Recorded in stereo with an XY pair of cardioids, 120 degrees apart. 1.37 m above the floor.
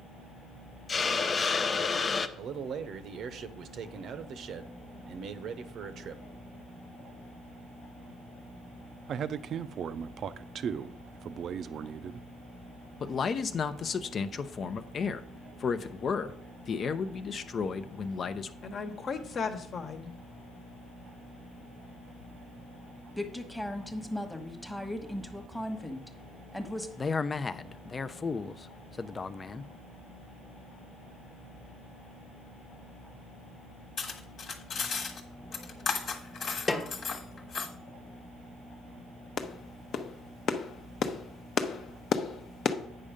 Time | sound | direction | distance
0.9 | a hiss | 30° left | 0.6 m
2.4 | a man speaking | 55° right | 0.9 m
9.1 | a man speaking | 50° right | 0.6 m
13.0 | a man speaking | 40° left | 0.6 m
18.6 | a woman speaking | 45° left | 1.3 m
23.2 | a woman speaking | 5° left | 1.2 m
27.0 | a man speaking | 25° left | 0.5 m
34.0 | cutlery clinking | 50° left | 1.4 m
36.7 | a snare drum | 25° left | 1.3 m
39.4 | a clap | 50° left | 0.9 m